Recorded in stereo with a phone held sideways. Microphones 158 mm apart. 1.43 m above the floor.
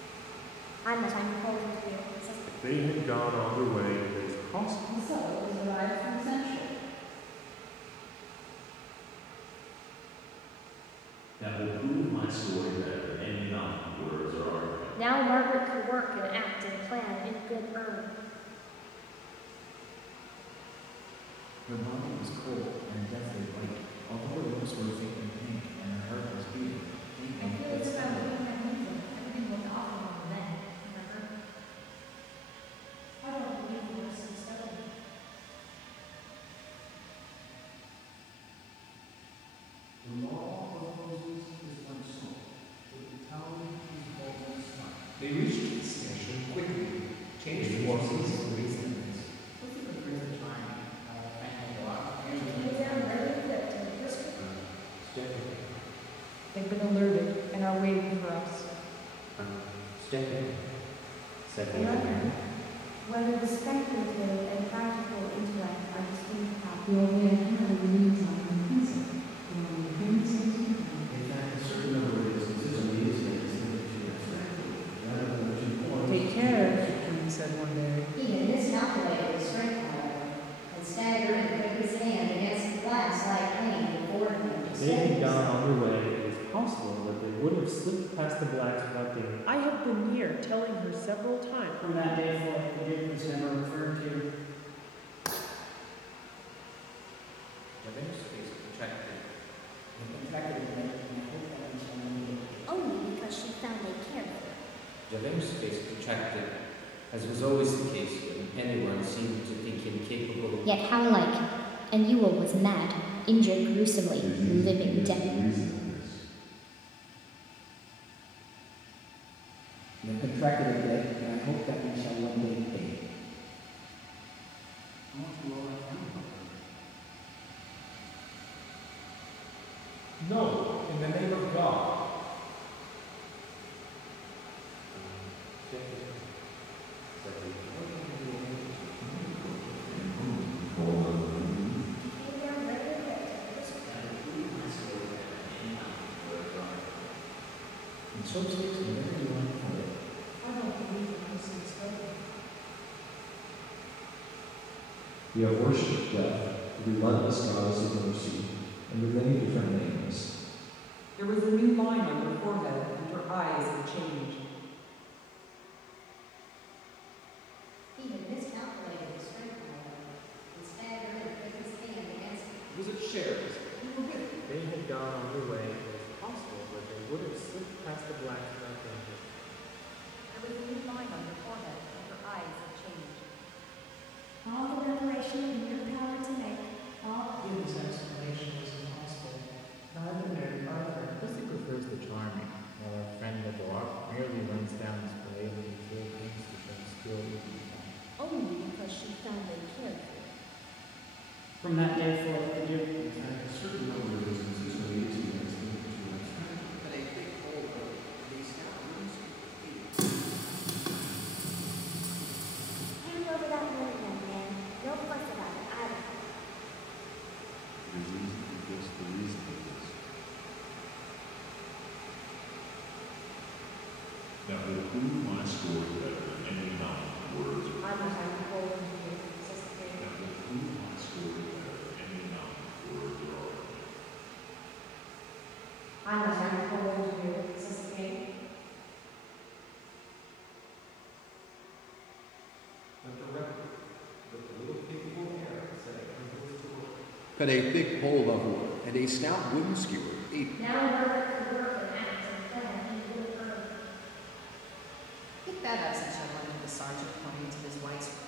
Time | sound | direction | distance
0.8 | a woman speaking | 15° left (ahead or behind) | 0.6 m
2.5 | a man speaking | 20° left (ahead or behind) | 0.9 m
4.9 | a woman speaking | 80° right | 0.9 m
11.4 | a man speaking | 15° right (ahead or behind) | 2.5 m
15.0 | a woman speaking | 5° left (ahead or behind) | 0.6 m
21.7 | a man speaking | 30° right (ahead or behind) | 1.3 m
27.4 | a woman speaking | 85° right | 1.5 m
33.2 | a woman speaking | 55° right (ahead or behind) | 1.7 m
40.0 | a man speaking | 55° right (ahead or behind) | 2.5 m
45.2 | a man speaking | 40° left (ahead or behind) | 2 m
47.5 | a man speaking | 70° right (ahead or behind) | 2.0 m
49.6 | a man speaking | 5° right (ahead or behind) | 2.5 m
52.4 | a woman speaking | 50° left (ahead or behind) | 1.7 m
54.4 | a man speaking | 25° right (ahead or behind) | 1.3 m
56.5 | a woman speaking | 5° left (ahead or behind) | 0.9 m
59.4 | a man speaking | 15° right (ahead or behind) | 1.2 m
61.7 | a woman speaking | 20° left (ahead or behind) | 1.6 m
66.9 | a woman speaking | 25° right (ahead or behind) | 1.4 m
71.1 | a man speaking | 45° right (ahead or behind) | 2.5 m
76.1 | a woman speaking | 20° right (ahead or behind) | 0.7 m
78.2 | a woman speaking | 35° left (ahead or behind) | 1.9 m
84.7 | a man speaking | 40° right (ahead or behind) | 0.5 m
89.5 | a woman speaking | 70° right (ahead or behind) | 0.5 m
91.8 | a man speaking | 20° right (ahead or behind) | 2.5 m
95.2 | writing | 20° left (ahead or behind) | 0.7 m
97.8 | a man speaking | 10° left (ahead or behind) | 1.3 m
100.0 | a man speaking | 60° right (ahead or behind) | 2.0 m
102.7 | a woman speaking | centre (ahead or behind) | 0.9 m
105.1 | a man speaking | 45° right (ahead or behind) | 1.1 m
110.7 | a woman speaking | 25° right (ahead or behind) | 0.6 m
114.2 | a man speaking | 25° right (ahead or behind) | 1.2 m
120.0 | a man speaking | 25° left (ahead or behind) | 0.7 m
125.1 | a man speaking | 15° right (ahead or behind) | 1.4 m
130.2 | a man speaking | 55° left (ahead or behind) | 1.0 m
134.9 | a man speaking | 15° right (ahead or behind) | 1.1 m
137.6 | a man speaking | 10° right (ahead or behind) | 1.8 m
139.0 | a man speaking | 70° right (ahead or behind) | 2.5 m
140.6 | a man speaking | 35° right (ahead or behind) | 2.5 m
142.0 | a woman speaking | 45° left (ahead or behind) | 1.7 m
143.8 | a man speaking | 15° left (ahead or behind) | 2.5 m
148.1 | a man speaking | 35° right (ahead or behind) | 1.8 m
150.4 | a woman speaking | 35° left (ahead or behind) | 1.5 m
155.3 | a man speaking | 60° left (ahead or behind) | 1.0 m
161.2 | a woman speaking | 20° left (ahead or behind) | 1.8 m
168.0 | a woman speaking | 40° right (ahead or behind) | 2 m
172.7 | a man speaking | 55° left (ahead or behind) | 1.4 m
174.3 | a man speaking | 5° left (ahead or behind) | 0.7 m
180.3 | a woman speaking | 5° right (ahead or behind) | 0.8 m
184.4 | a woman speaking | 60° right (ahead or behind) | 1.0 m
187.3 | a woman speaking | 15° left (ahead or behind) | 2.5 m
191.2 | a man speaking | 75° left (ahead or behind) | 0.6 m
198.2 | a woman speaking | 30° right (ahead or behind) | 0.6 m
201.6 | a man speaking | 35° left (ahead or behind) | 1.3 m
203.0 | a man speaking | 35° left (ahead or behind) | 2.5 m
206.8 | a man speaking | 65° right (ahead or behind) | 0.9 m
209.9 | a running tap | 25° right (ahead or behind) | 0.6 m
213.0 | a woman speaking | 10° left (ahead or behind) | 0.8 m
217.9 | a man speaking | 30° left (ahead or behind) | 0.7 m
224.5 | a man speaking | 50° right (ahead or behind) | 1.0 m
227.8 | a woman speaking | 5° left (ahead or behind) | 1.7 m
230.0 | a man speaking | 65° right (ahead or behind) | 1.4 m
236.1 | a woman speaking | 5° right (ahead or behind) | 2.5 m
243.0 | a man speaking | 35° left (ahead or behind) | 2.5 m
247.4 | a man speaking | 60° left (ahead or behind) | 0.5 m
250.6 | a woman speaking | 65° right (ahead or behind) | 2 m
255.5 | a woman speaking | 20° right (ahead or behind) | 1.0 m